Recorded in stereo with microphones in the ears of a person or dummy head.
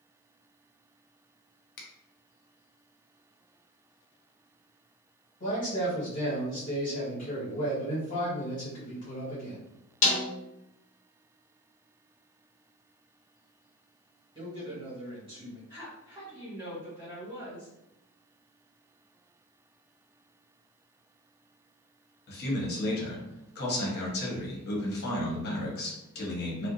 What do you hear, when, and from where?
1.8 s a finger snap: 55° left (ahead or behind), 0.7 m
5.4 s a man speaking: 45° left (ahead or behind), 1.2 m
10.0 s a snare drum: 40° left (ahead or behind), 0.9 m
14.3 s a man speaking: 25° right (ahead or behind), 1.5 m
15.7 s a woman speaking: 20° right (ahead or behind), 1.5 m
22.3 s a man speaking: 50° left (ahead or behind), 0.9 m